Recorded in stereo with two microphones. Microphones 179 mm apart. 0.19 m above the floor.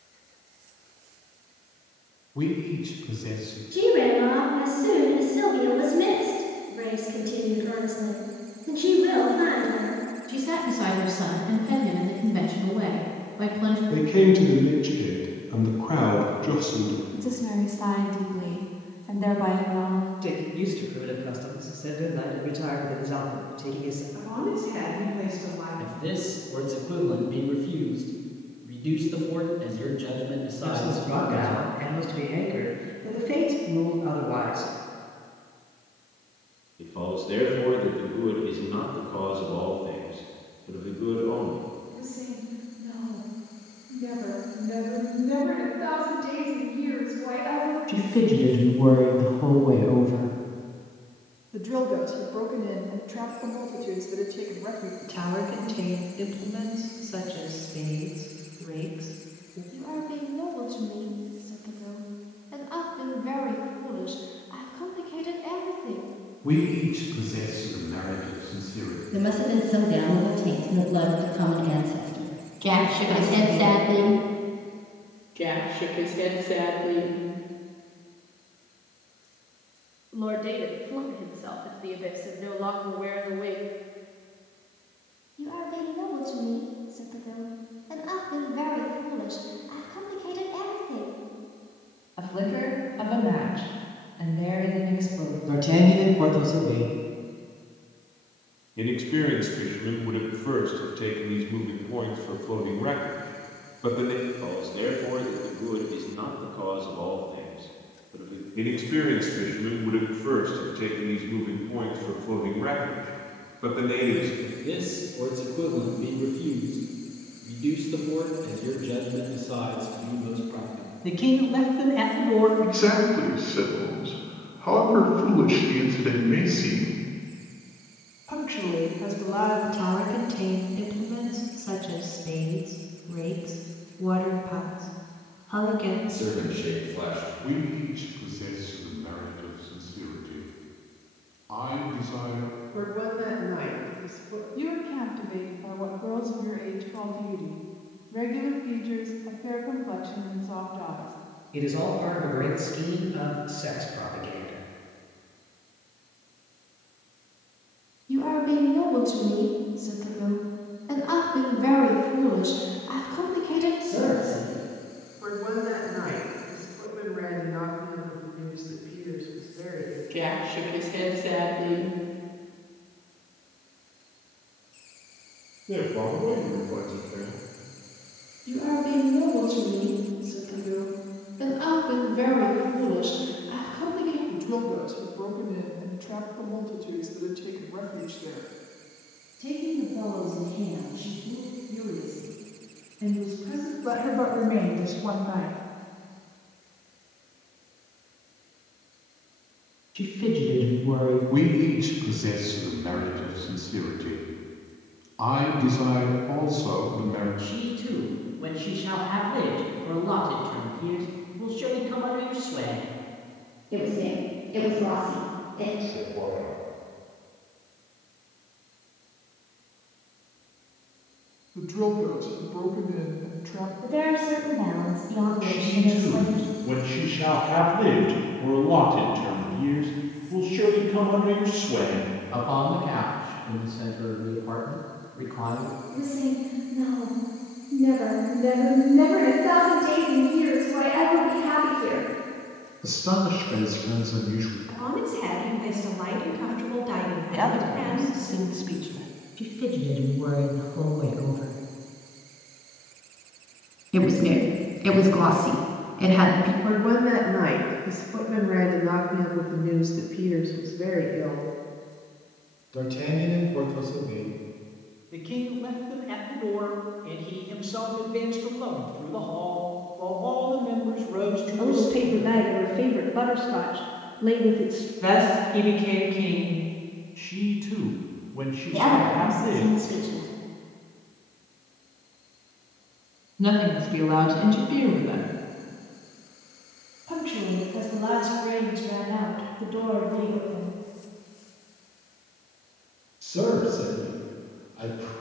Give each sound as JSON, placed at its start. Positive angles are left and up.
{"t": 2.4, "sound": "a man speaking", "side_deg": 25, "distance_m": 1.2}
{"t": 3.7, "sound": "a woman speaking", "side_deg": -55, "distance_m": 3.0}
{"t": 10.3, "sound": "a woman speaking", "side_deg": -25, "distance_m": 2.0}
{"t": 13.9, "sound": "a man speaking", "side_deg": 25, "distance_m": 1.2}
{"t": 17.1, "sound": "a woman speaking", "side_deg": 15, "distance_m": 1.0}
{"t": 20.2, "sound": "a man speaking", "side_deg": -30, "distance_m": 1.9}
{"t": 24.1, "sound": "a woman speaking", "side_deg": -20, "distance_m": 2.5}
{"t": 25.8, "sound": "a man speaking", "side_deg": 0, "distance_m": 2.5}
{"t": 30.6, "sound": "a man speaking", "side_deg": -65, "distance_m": 2.5}
{"t": 36.8, "sound": "a man speaking", "side_deg": 40, "distance_m": 2.0}
{"t": 41.9, "sound": "a woman speaking", "side_deg": -55, "distance_m": 2.5}
{"t": 47.9, "sound": "a woman speaking", "side_deg": 15, "distance_m": 1.1}
{"t": 51.5, "sound": "a woman speaking", "side_deg": -15, "distance_m": 1.3}
{"t": 55.0, "sound": "a woman speaking", "side_deg": 5, "distance_m": 1.8}
{"t": 59.7, "sound": "a woman speaking", "side_deg": 10, "distance_m": 1.2}
{"t": 66.4, "sound": "a man speaking", "side_deg": 15, "distance_m": 2.0}
{"t": 69.1, "sound": "a woman speaking", "side_deg": -55, "distance_m": 1.8}
{"t": 72.6, "sound": "a woman speaking", "side_deg": -30, "distance_m": 1.4}
{"t": 75.3, "sound": "a woman speaking", "side_deg": 40, "distance_m": 1.7}
{"t": 80.1, "sound": "a woman speaking", "side_deg": -10, "distance_m": 1.2}
{"t": 85.4, "sound": "a woman speaking", "side_deg": 20, "distance_m": 1.3}
{"t": 92.2, "sound": "a woman speaking", "side_deg": 30, "distance_m": 1.6}
{"t": 95.5, "sound": "a man speaking", "side_deg": -25, "distance_m": 1.3}
{"t": 98.8, "sound": "a man speaking", "side_deg": 30, "distance_m": 1.1}
{"t": 104.2, "sound": "a man speaking", "side_deg": -25, "distance_m": 1.2}
{"t": 108.5, "sound": "a man speaking", "side_deg": -25, "distance_m": 2.0}
{"t": 114.4, "sound": "a man speaking", "side_deg": -35, "distance_m": 2.0}
{"t": 121.0, "sound": "a man speaking", "side_deg": 0, "distance_m": 1.3}
{"t": 122.6, "sound": "a man speaking", "side_deg": 5, "distance_m": 1.9}
{"t": 128.3, "sound": "a woman speaking", "side_deg": 15, "distance_m": 1.4}
{"t": 129.7, "sound": "a woman speaking", "side_deg": 5, "distance_m": 2.0}
{"t": 136.1, "sound": "a man speaking", "side_deg": -35, "distance_m": 3.0}
{"t": 137.4, "sound": "a man speaking", "side_deg": -20, "distance_m": 1.3}
{"t": 142.7, "sound": "a woman speaking", "side_deg": -45, "distance_m": 1.8}
{"t": 144.6, "sound": "a woman speaking", "side_deg": 30, "distance_m": 1.1}
{"t": 151.5, "sound": "a man speaking", "side_deg": -45, "distance_m": 2.0}
{"t": 158.1, "sound": "a woman speaking", "side_deg": 15, "distance_m": 1.6}
{"t": 163.8, "sound": "a man speaking", "side_deg": -45, "distance_m": 2.5}
{"t": 165.2, "sound": "a woman speaking", "side_deg": -10, "distance_m": 1.9}
{"t": 170.1, "sound": "a woman speaking", "side_deg": -45, "distance_m": 1.9}
{"t": 175.7, "sound": "a man speaking", "side_deg": -35, "distance_m": 2.5}
{"t": 178.5, "sound": "a woman speaking", "side_deg": 40, "distance_m": 2.0}
{"t": 184.3, "sound": "a woman speaking", "side_deg": 25, "distance_m": 1.1}
{"t": 189.4, "sound": "a woman speaking", "side_deg": -15, "distance_m": 2.0}
{"t": 193.8, "sound": "a woman speaking", "side_deg": -20, "distance_m": 1.3}
{"t": 199.9, "sound": "a woman speaking", "side_deg": 35, "distance_m": 1.4}
{"t": 201.3, "sound": "a man speaking", "side_deg": -20, "distance_m": 1.2}
{"t": 207.4, "sound": "a man speaking", "side_deg": -25, "distance_m": 2.5}
{"t": 213.7, "sound": "a woman speaking", "side_deg": -55, "distance_m": 2.0}
{"t": 215.8, "sound": "a man speaking", "side_deg": -45, "distance_m": 1.4}
{"t": 221.6, "sound": "a woman speaking", "side_deg": 15, "distance_m": 1.2}
{"t": 223.8, "sound": "a woman speaking", "side_deg": -10, "distance_m": 1.1}
{"t": 225.4, "sound": "a man speaking", "side_deg": -50, "distance_m": 2.5}
{"t": 232.3, "sound": "a man speaking", "side_deg": 25, "distance_m": 1.7}
{"t": 235.9, "sound": "a woman speaking", "side_deg": -15, "distance_m": 1.9}
{"t": 242.8, "sound": "a man speaking", "side_deg": -20, "distance_m": 1.8}
{"t": 244.7, "sound": "a woman speaking", "side_deg": -5, "distance_m": 1.9}
{"t": 247.3, "sound": "a woman speaking", "side_deg": -10, "distance_m": 1.0}
{"t": 249.4, "sound": "a woman speaking", "side_deg": 0, "distance_m": 1.9}
{"t": 253.9, "sound": "a woman speaking", "side_deg": 0, "distance_m": 2.0}
{"t": 256.6, "sound": "a woman speaking", "side_deg": -15, "distance_m": 1.5}
{"t": 262.7, "sound": "a man speaking", "side_deg": 25, "distance_m": 1.8}
{"t": 265.1, "sound": "a man speaking", "side_deg": -5, "distance_m": 1.6}
{"t": 271.6, "sound": "a woman speaking", "side_deg": -5, "distance_m": 1.2}
{"t": 275.0, "sound": "a woman speaking", "side_deg": 10, "distance_m": 2.0}
{"t": 277.2, "sound": "a man speaking", "side_deg": 15, "distance_m": 1.1}
{"t": 278.7, "sound": "a woman speaking", "side_deg": -20, "distance_m": 1.3}
{"t": 283.4, "sound": "a woman speaking", "side_deg": -30, "distance_m": 1.3}
{"t": 287.1, "sound": "a woman speaking", "side_deg": -35, "distance_m": 1.3}
{"t": 293.2, "sound": "a man speaking", "side_deg": -40, "distance_m": 3.0}